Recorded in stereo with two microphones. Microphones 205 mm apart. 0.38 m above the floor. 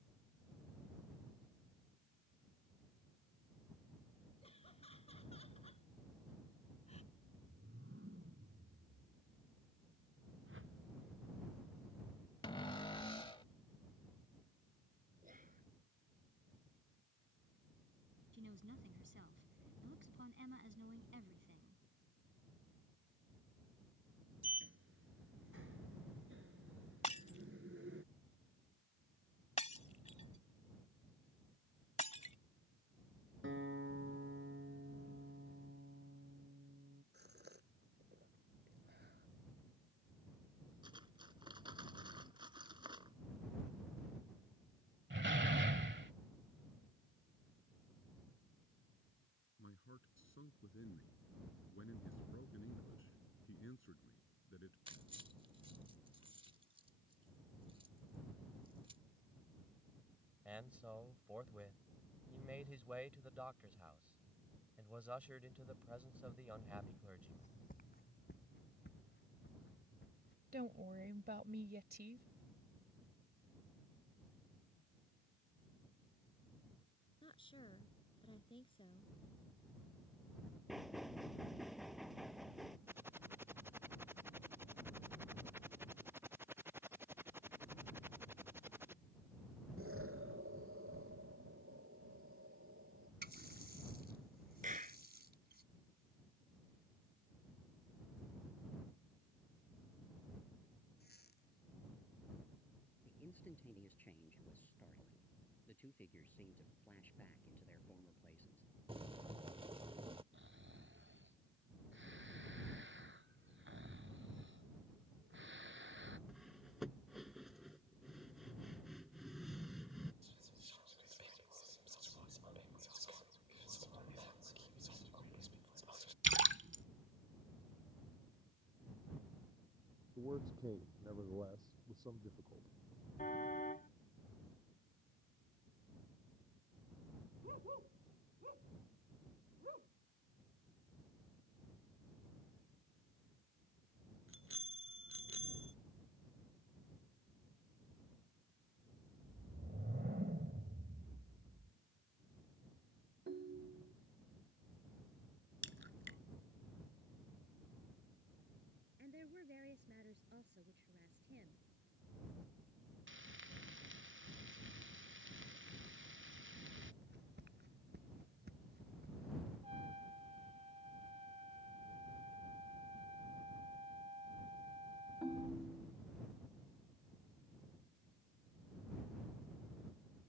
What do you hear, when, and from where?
4.4 s laughter: 30° left (ahead or behind)
7.1 s a whoosh: 75° right (ahead or behind)
10.5 s a whoosh: 70° right (ahead or behind)
12.4 s a cupboard door: 25° left (ahead or behind)
15.2 s whispering: 40° right (ahead or behind)
18.3 s a woman speaking: 65° right (ahead or behind)
24.4 s a sliding door: 80° right
27.0 s breaking glass: 35° left (ahead or behind)
33.4 s a guitar: 70° right (ahead or behind)
37.1 s a gasp: 50° right (ahead or behind)
40.8 s cutlery clinking: 20° right (ahead or behind)
45.1 s a door slam: 60° right (ahead or behind)
49.6 s a man speaking: 75° left (ahead or behind)
54.9 s keys jangling: 25° right (ahead or behind)
60.5 s a man speaking: 5° right (ahead or behind)
67.3 s footsteps: 30° left (ahead or behind); by 70.3 s 65° left (ahead or behind)
70.5 s a woman speaking: 50° right (ahead or behind)
77.2 s a woman speaking: 25° left (ahead or behind)
80.7 s knocking: centre (ahead or behind)
82.9 s typing on a keyboard: 10° right (ahead or behind)
89.8 s an explosion: 85° right
93.2 s a running tap: 50° right (ahead or behind)
94.6 s a clap: 40° right (ahead or behind)
101.0 s a squeak: 50° left (ahead or behind)
103.0 s a man speaking: 10° left (ahead or behind)
108.9 s boiling: 25° right (ahead or behind)
110.3 s snoring: 65° right (ahead or behind)
116.3 s cutlery clinking: centre (ahead or behind)
120.2 s whispering: 25° right (ahead or behind)
126.2 s a splash: 65° right (ahead or behind)
130.2 s a man speaking: 20° right (ahead or behind)
133.2 s a car horn: 40° left (ahead or behind)
137.4 s a dog barking: 45° right (ahead or behind)
144.3 s a bicycle bell: 80° right
149.2 s a whoosh: 55° right (ahead or behind)
153.3 s a ringtone: 50° right (ahead or behind)
155.6 s a crack: 65° right (ahead or behind)
159.0 s a woman speaking: 55° right (ahead or behind)
163.1 s frying: 65° right (ahead or behind)
167.0 s footsteps: 55° right (ahead or behind); by 169.5 s 50° right (ahead or behind)
169.6 s a trumpet: 30° right (ahead or behind)
175.2 s a ringtone: 5° right (ahead or behind)